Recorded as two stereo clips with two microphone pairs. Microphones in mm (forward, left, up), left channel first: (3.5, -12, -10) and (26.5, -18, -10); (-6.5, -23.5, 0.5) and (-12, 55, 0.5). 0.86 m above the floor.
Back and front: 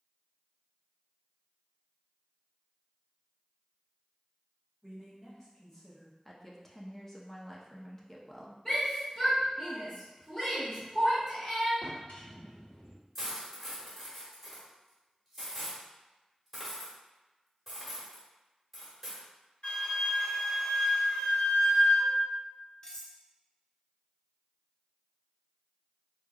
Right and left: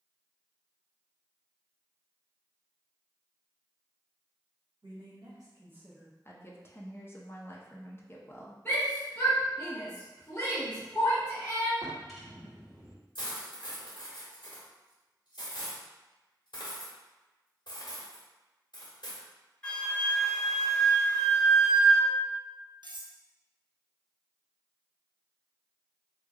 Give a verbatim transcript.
I'd give ten years of my life for him to get well. Mister Penis, please point and...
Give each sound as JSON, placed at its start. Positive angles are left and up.
{"t": 4.8, "sound": "a man speaking", "azimuth_deg": 100, "distance_m": 1.8}
{"t": 6.2, "sound": "a woman speaking", "azimuth_deg": -120, "distance_m": 0.5}
{"t": 8.7, "sound": "a shout", "azimuth_deg": -140, "distance_m": 0.9}
{"t": 11.8, "sound": "a drawer", "azimuth_deg": 180, "distance_m": 1.1}
{"t": 13.2, "sound": "cutlery clinking", "azimuth_deg": -105, "distance_m": 1.1}
{"t": 19.6, "sound": "a flute", "azimuth_deg": -160, "distance_m": 1.7}
{"t": 22.8, "sound": "cutlery clinking", "azimuth_deg": 105, "distance_m": 0.7}